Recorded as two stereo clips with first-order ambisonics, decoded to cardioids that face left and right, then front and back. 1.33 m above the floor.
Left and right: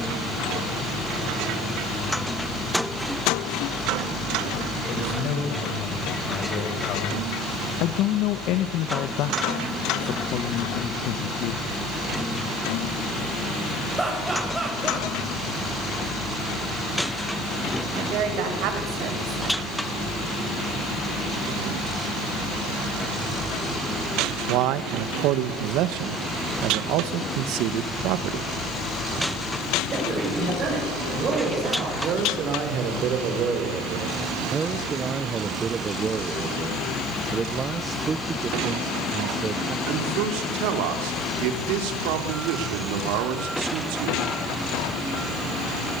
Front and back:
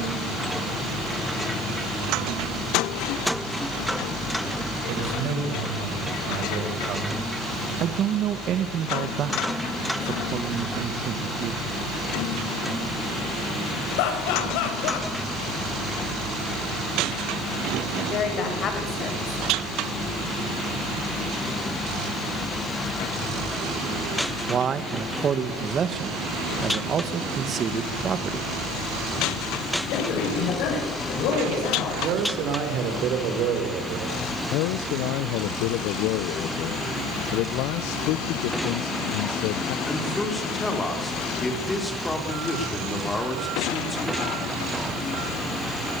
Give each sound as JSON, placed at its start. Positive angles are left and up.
{"t": 4.9, "sound": "a man speaking", "azimuth_deg": 135, "distance_m": 5.5}
{"t": 7.8, "sound": "a man speaking", "azimuth_deg": 130, "distance_m": 1.3}
{"t": 14.0, "sound": "laughter", "azimuth_deg": -10, "distance_m": 6.5}
{"t": 18.0, "sound": "a woman speaking", "azimuth_deg": -60, "distance_m": 5.5}
{"t": 24.5, "sound": "a man speaking", "azimuth_deg": -115, "distance_m": 1.4}
{"t": 29.9, "sound": "a man speaking", "azimuth_deg": -25, "distance_m": 8.0}
{"t": 32.0, "sound": "a man speaking", "azimuth_deg": -140, "distance_m": 4.0}
{"t": 34.5, "sound": "a man speaking", "azimuth_deg": -20, "distance_m": 0.5}
{"t": 39.9, "sound": "a man speaking", "azimuth_deg": -80, "distance_m": 4.0}